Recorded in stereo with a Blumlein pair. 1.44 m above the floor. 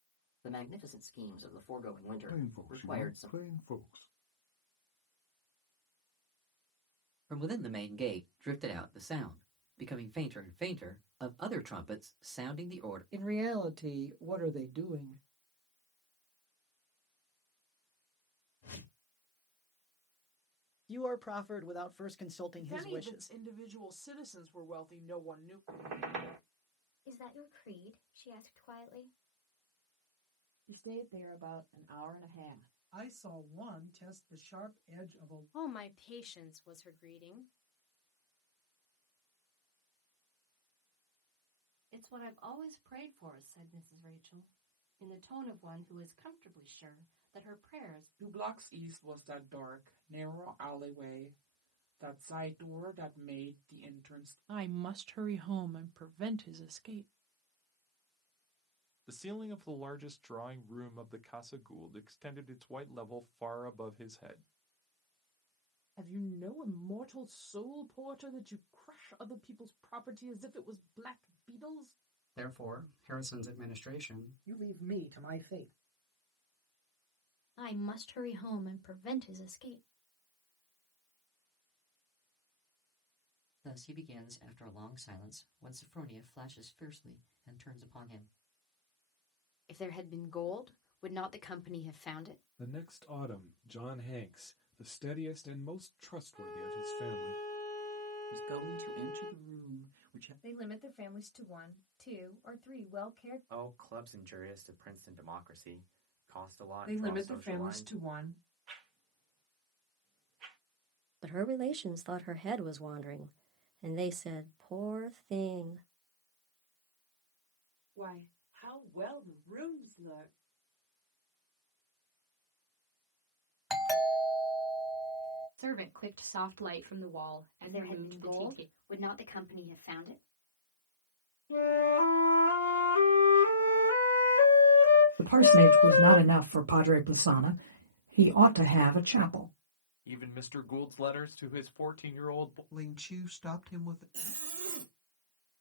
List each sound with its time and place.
0.4 s a man speaking: 50° left, 0.9 m
2.3 s a man speaking: 55° left, 0.6 m
7.3 s a man speaking: 15° right, 1.0 m
13.1 s a man speaking: 25° right, 0.9 m
18.6 s a whoosh: 60° left, 1.0 m
20.9 s a man speaking: 15° left, 0.6 m
22.6 s a woman speaking: 10° right, 1.0 m
25.7 s a squeak: 40° right, 1.1 m
27.1 s a woman speaking: 45° left, 1.0 m
30.7 s a woman speaking: 60° right, 0.6 m
32.9 s a woman speaking: 40° right, 1.2 m
35.5 s a woman speaking: 35° left, 0.7 m
41.9 s a woman speaking: 40° right, 1.1 m
48.2 s a woman speaking: 50° right, 0.9 m
54.5 s a woman speaking: 40° right, 0.5 m
59.1 s a man speaking: 5° right, 0.7 m
66.0 s a woman speaking: 10° right, 0.6 m
72.4 s a man speaking: straight ahead, 1.5 m
74.5 s a man speaking: 60° right, 1.3 m
77.6 s a woman speaking: 40° left, 1.0 m
83.6 s a man speaking: 5° left, 1.5 m
89.7 s a woman speaking: 20° left, 0.9 m
92.6 s a man speaking: 15° left, 0.6 m
96.3 s a violin: 25° right, 1.2 m
98.3 s a woman speaking: 50° right, 0.7 m
100.4 s a woman speaking: 15° left, 1.2 m
103.5 s a man speaking: 45° right, 0.9 m
106.9 s a woman speaking: 15° right, 1.4 m
108.7 s a whoosh: 35° right, 0.8 m
111.2 s a woman speaking: 30° right, 0.6 m
118.0 s a woman speaking: 60° right, 1.2 m
123.7 s a doorbell: 5° right, 1.6 m
125.6 s a woman speaking: 65° right, 0.8 m
127.6 s a woman speaking: 70° left, 1.0 m
131.5 s a flute: 65° left, 0.8 m
135.2 s a man speaking: 70° right, 0.5 m
140.1 s a man speaking: 65° left, 0.6 m
142.7 s a woman speaking: straight ahead, 1.6 m
144.1 s a zipper: 50° right, 1.0 m